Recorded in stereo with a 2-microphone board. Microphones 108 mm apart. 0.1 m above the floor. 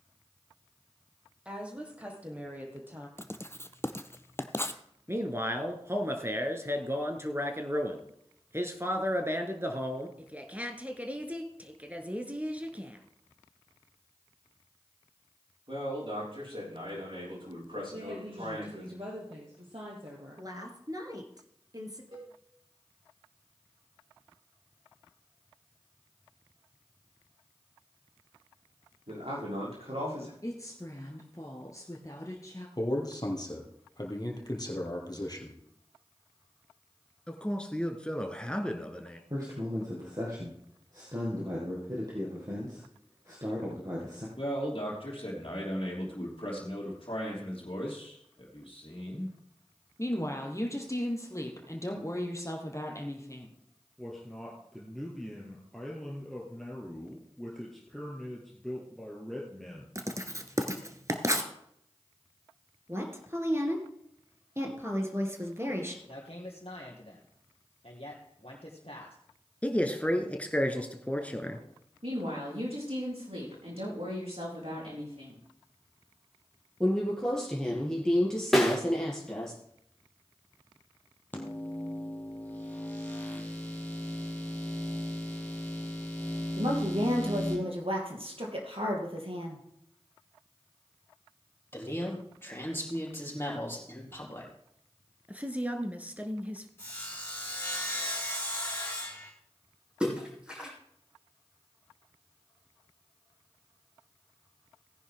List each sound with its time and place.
1.4 s a woman speaking: 10° right (ahead or behind), 3.5 m; by 3.1 s 20° right (ahead or behind), 2.5 m
3.2 s writing: 25° left (ahead or behind), 0.6 m
5.1 s a man speaking: 25° right (ahead or behind), 1.3 m
10.2 s a woman speaking: 15° right (ahead or behind), 1.2 m
15.7 s a man speaking: 60° right (ahead or behind), 7.5 m
17.9 s a woman speaking: 60° right (ahead or behind), 2.5 m
20.4 s a woman speaking: 35° right (ahead or behind), 1.8 m
22.1 s a cowbell: 55° right (ahead or behind), 5.5 m
29.1 s a man speaking: 75° right (ahead or behind), 6.5 m
30.4 s a woman speaking: 30° left (ahead or behind), 1.5 m
32.8 s a man speaking: 40° left (ahead or behind), 2.5 m
37.3 s a man speaking: 10° left (ahead or behind), 1.2 m
39.3 s a man speaking: 35° right (ahead or behind), 3 m
44.4 s a man speaking: 55° left (ahead or behind), 3 m
50.0 s a woman speaking: 30° left (ahead or behind), 2.5 m
54.0 s a man speaking: 5° left (ahead or behind), 1.9 m
60.0 s writing: 30° right (ahead or behind), 1.0 m
62.9 s a woman speaking: 25° right (ahead or behind), 2 m
66.1 s a man speaking: 60° left (ahead or behind), 2.5 m
69.6 s a man speaking: 15° left (ahead or behind), 1.2 m
72.0 s a woman speaking: 70° right (ahead or behind), 6 m
76.8 s a woman speaking: 5° left (ahead or behind), 2.5 m
78.5 s a snare drum: 5° left (ahead or behind), 3.5 m
81.3 s a microwave: 20° left (ahead or behind), 2 m
86.6 s a woman speaking: 60° right (ahead or behind), 3 m
91.7 s a man speaking: 25° left (ahead or behind), 4 m
95.3 s a woman speaking: 15° right (ahead or behind), 1.2 m
96.8 s sawing: 25° left (ahead or behind), 4.5 m
100.0 s a splash: 10° right (ahead or behind), 5 m